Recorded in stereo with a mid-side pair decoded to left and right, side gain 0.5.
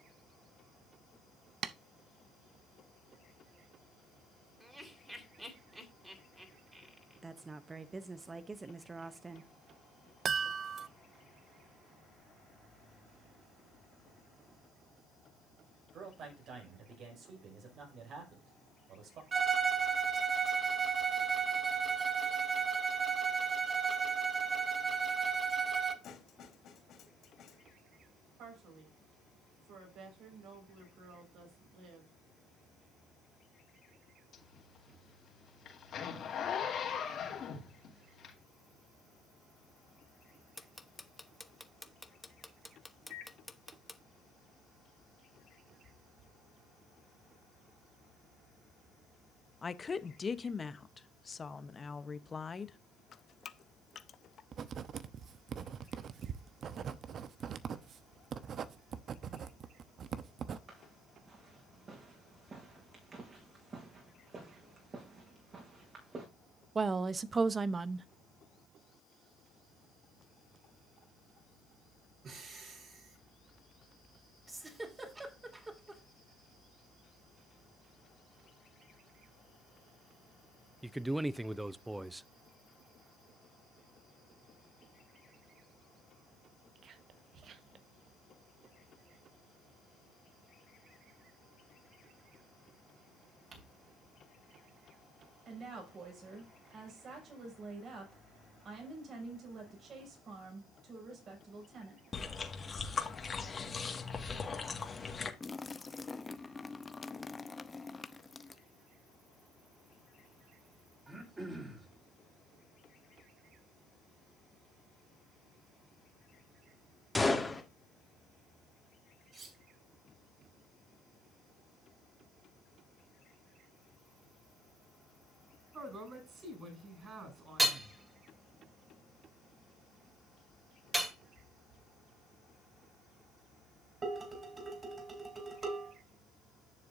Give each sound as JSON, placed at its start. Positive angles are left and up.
{"t": 1.6, "sound": "tapping", "azimuth_deg": -60, "distance_m": 0.7}
{"t": 4.6, "sound": "laughter", "azimuth_deg": -10, "distance_m": 3.5}
{"t": 7.2, "sound": "a woman speaking", "azimuth_deg": -25, "distance_m": 0.7}
{"t": 10.2, "sound": "a chime", "azimuth_deg": -45, "distance_m": 0.5}
{"t": 15.9, "sound": "a man speaking", "azimuth_deg": -60, "distance_m": 5.5}
{"t": 19.3, "sound": "a violin", "azimuth_deg": -35, "distance_m": 1.5}
{"t": 26.0, "sound": "a snare drum", "azimuth_deg": 60, "distance_m": 3.5}
{"t": 28.4, "sound": "a woman speaking", "azimuth_deg": -70, "distance_m": 5.0}
{"t": 34.3, "sound": "a zipper", "azimuth_deg": 55, "distance_m": 2.5}
{"t": 40.6, "sound": "ticking", "azimuth_deg": 5, "distance_m": 0.9}
{"t": 43.1, "sound": "a microwave", "azimuth_deg": 65, "distance_m": 0.7}
{"t": 49.6, "sound": "a woman speaking", "azimuth_deg": 30, "distance_m": 0.9}
{"t": 53.1, "sound": "dripping", "azimuth_deg": 50, "distance_m": 0.6}
{"t": 54.5, "sound": "writing", "azimuth_deg": -55, "distance_m": 0.8}
{"t": 60.7, "sound": "footsteps", "azimuth_deg": -40, "distance_m": 4.5}
{"t": 66.8, "sound": "a woman speaking", "azimuth_deg": -30, "distance_m": 0.7}
{"t": 72.2, "sound": "breathing", "azimuth_deg": -55, "distance_m": 6.5}
{"t": 74.5, "sound": "a giggle", "azimuth_deg": -25, "distance_m": 3.5}
{"t": 80.8, "sound": "a man speaking", "azimuth_deg": -10, "distance_m": 0.6}
{"t": 86.8, "sound": "whispering", "azimuth_deg": -55, "distance_m": 1.3}
{"t": 93.5, "sound": "crumpling", "azimuth_deg": -45, "distance_m": 5.5}
{"t": 95.5, "sound": "a woman speaking", "azimuth_deg": -50, "distance_m": 5.5}
{"t": 102.1, "sound": "chewing", "azimuth_deg": 30, "distance_m": 1.8}
{"t": 105.4, "sound": "a splash", "azimuth_deg": 20, "distance_m": 0.7}
{"t": 111.1, "sound": "throat clearing", "azimuth_deg": -25, "distance_m": 4.0}
{"t": 117.2, "sound": "a gunshot", "azimuth_deg": 15, "distance_m": 2.0}
{"t": 119.3, "sound": "cutlery clinking", "azimuth_deg": -40, "distance_m": 5.0}
{"t": 125.7, "sound": "a man speaking", "azimuth_deg": -40, "distance_m": 7.5}
{"t": 127.6, "sound": "hammering", "azimuth_deg": -20, "distance_m": 3.0}
{"t": 134.0, "sound": "dishes clattering", "azimuth_deg": -30, "distance_m": 5.5}